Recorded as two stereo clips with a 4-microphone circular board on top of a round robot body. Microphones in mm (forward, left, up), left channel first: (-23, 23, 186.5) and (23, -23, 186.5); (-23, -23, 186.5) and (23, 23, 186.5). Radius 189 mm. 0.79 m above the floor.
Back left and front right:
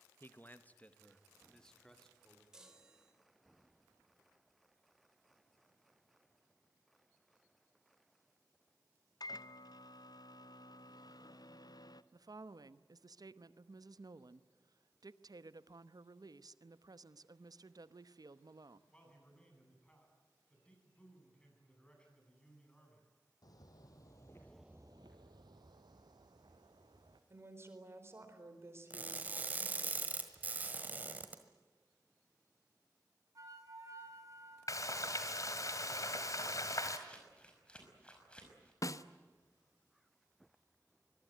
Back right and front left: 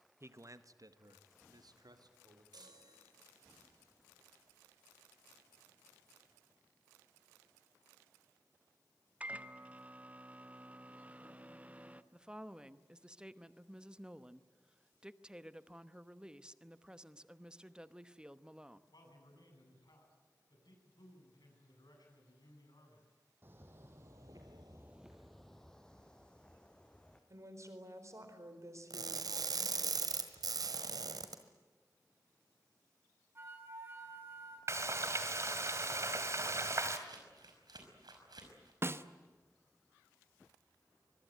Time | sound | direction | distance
0.2 | a man speaking | 85° left | 1.4 m
2.5 | a chime | 35° left | 3.5 m
9.2 | a microwave | 115° left | 0.9 m
12.1 | a woman speaking | 30° right | 1.1 m
18.9 | a man speaking | 150° right | 9 m
23.4 | footsteps | 105° left | 1.7 m
27.3 | a woman speaking | 5° left | 4.5 m
28.9 | crushing | 20° left | 1.5 m
33.4 | a flute | 10° right | 7.5 m
34.7 | frying | 95° left | 2 m
37.1 | crumpling | 60° left | 5.5 m
38.8 | a snare drum | 100° left | 1.1 m